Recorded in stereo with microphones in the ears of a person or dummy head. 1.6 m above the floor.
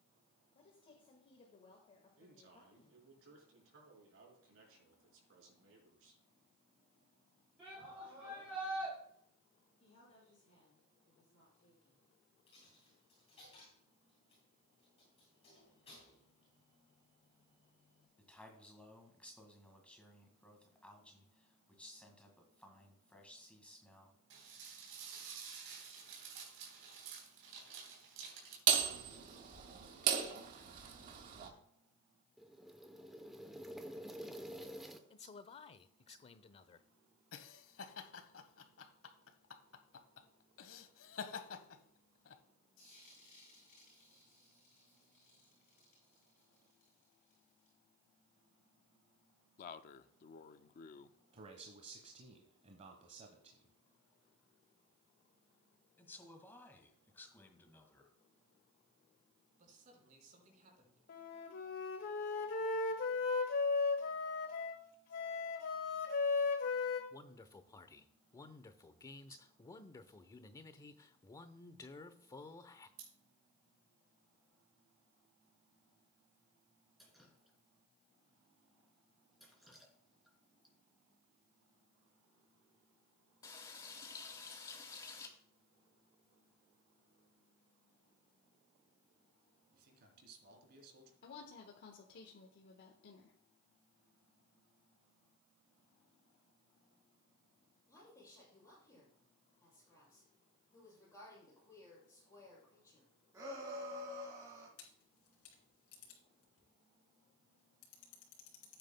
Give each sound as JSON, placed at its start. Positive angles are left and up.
{"t": 0.6, "sound": "a woman speaking", "side_deg": 35, "distance_m": 1.5}
{"t": 2.2, "sound": "a man speaking", "side_deg": -85, "distance_m": 5.0}
{"t": 7.6, "sound": "a shout", "side_deg": -5, "distance_m": 7.0}
{"t": 9.8, "sound": "a woman speaking", "side_deg": 40, "distance_m": 5.0}
{"t": 12.5, "sound": "a dropped coin", "side_deg": 35, "distance_m": 6.5}
{"t": 18.2, "sound": "a man speaking", "side_deg": 10, "distance_m": 1.8}
{"t": 24.3, "sound": "dishes clattering", "side_deg": -80, "distance_m": 3.5}
{"t": 28.7, "sound": "hammering", "side_deg": -50, "distance_m": 1.3}
{"t": 32.4, "sound": "boiling", "side_deg": -5, "distance_m": 0.8}
{"t": 35.1, "sound": "a man speaking", "side_deg": 35, "distance_m": 0.6}
{"t": 37.3, "sound": "laughter", "side_deg": 80, "distance_m": 1.2}
{"t": 42.8, "sound": "frying", "side_deg": 50, "distance_m": 7.0}
{"t": 49.6, "sound": "a man speaking", "side_deg": 55, "distance_m": 0.7}
{"t": 51.3, "sound": "a man speaking", "side_deg": -35, "distance_m": 1.2}
{"t": 56.0, "sound": "a man speaking", "side_deg": 10, "distance_m": 1.8}
{"t": 59.6, "sound": "a man speaking", "side_deg": -50, "distance_m": 4.5}
{"t": 61.1, "sound": "a flute", "side_deg": 60, "distance_m": 1.4}
{"t": 67.1, "sound": "a man speaking", "side_deg": 20, "distance_m": 0.8}
{"t": 73.0, "sound": "scissors", "side_deg": -45, "distance_m": 3.0}
{"t": 77.0, "sound": "dripping", "side_deg": 0, "distance_m": 2.5}
{"t": 83.4, "sound": "a running tap", "side_deg": 20, "distance_m": 1.2}
{"t": 89.7, "sound": "a man speaking", "side_deg": -60, "distance_m": 3.0}
{"t": 91.2, "sound": "a woman speaking", "side_deg": 65, "distance_m": 1.2}
{"t": 97.9, "sound": "a woman speaking", "side_deg": 20, "distance_m": 7.0}
{"t": 103.3, "sound": "a shout", "side_deg": -20, "distance_m": 1.8}
{"t": 104.8, "sound": "a camera shutter", "side_deg": 90, "distance_m": 3.0}